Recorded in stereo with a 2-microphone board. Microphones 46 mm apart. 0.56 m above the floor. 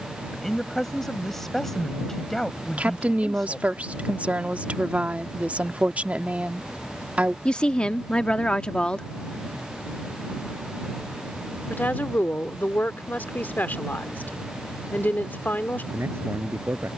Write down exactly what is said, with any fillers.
in the presence of this specimen, to doubt would Captain be Nemo's insult. First concern was to revive this unfortunate man. I... You see him, my brother Archibald. But as a rule, the work must be specialized, and in its final... The next morning before breakfast.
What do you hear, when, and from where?
0.3 s a woman speaking: 10° left (ahead or behind)
2.8 s a woman speaking: 35° right (ahead or behind)
7.5 s a woman speaking: 20° left (ahead or behind)
11.7 s a woman speaking: 45° left (ahead or behind)
15.9 s a man speaking: 60° right (ahead or behind)